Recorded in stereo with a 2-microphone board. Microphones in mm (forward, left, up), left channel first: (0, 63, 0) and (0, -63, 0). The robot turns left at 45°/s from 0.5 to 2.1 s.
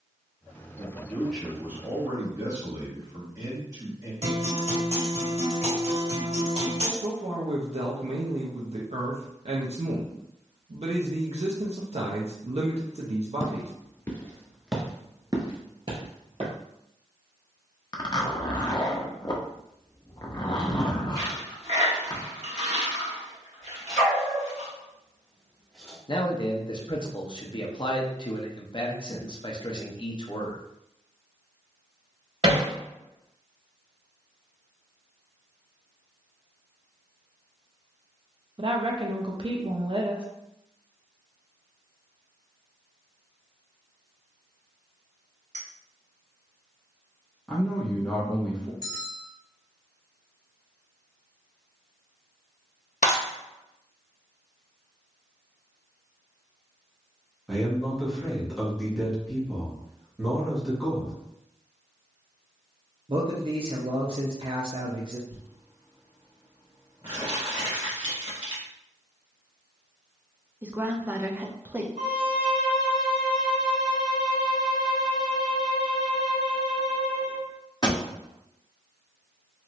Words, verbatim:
Cappadocia was already desolated from end to end. So far we've dealt mainly with the Earth and its moon, but is the existence of tides limited to these bodies? Now again, this principle should be applied to an emphatic sentence by stressing each word. But I reckon Uncle Pete won't let us. I know you not only for... I am not afraid of the dead people, nor of the god. Both of these have long since passed out of existence. His grandfather had a plate.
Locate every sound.
0.8 s a man speaking: 30° left, 1.7 m; by 4.1 s 30° right, 1.7 m
4.2 s a guitar: 60° right (ahead or behind), 1.4 m
7.0 s a man speaking: 60° right (ahead or behind), 0.6 m
13.4 s footsteps: 35° left (ahead or behind), 1.3 m; by 16.5 s 50° right (ahead or behind), 1.6 m
17.9 s a zipper: 35° left (ahead or behind), 0.5 m
21.1 s a dropped coin: 65° right (ahead or behind), 1.4 m
24.0 s a dog barking: 10° left (ahead or behind), 1.4 m
26.1 s a man speaking: 40° left (ahead or behind), 0.6 m
32.4 s hammering: 50° right (ahead or behind), 1.2 m
38.6 s a woman speaking: 40° right (ahead or behind), 0.5 m
45.5 s a clink: 80° right, 1.2 m
47.5 s a man speaking: 5° left (ahead or behind), 0.9 m
48.8 s a bell: 30° left (ahead or behind), 1.0 m
53.0 s a clap: 75° left (ahead or behind), 0.8 m
57.5 s a man speaking: 5° right (ahead or behind), 1.3 m
63.1 s a man speaking: 45° right (ahead or behind), 0.5 m
65.3 s crumpling: 40° right (ahead or behind), 1.2 m
70.6 s a woman speaking: 15° right (ahead or behind), 0.6 m
72.0 s a violin: 65° right (ahead or behind), 1.1 m
77.8 s a pop: 35° left (ahead or behind), 0.8 m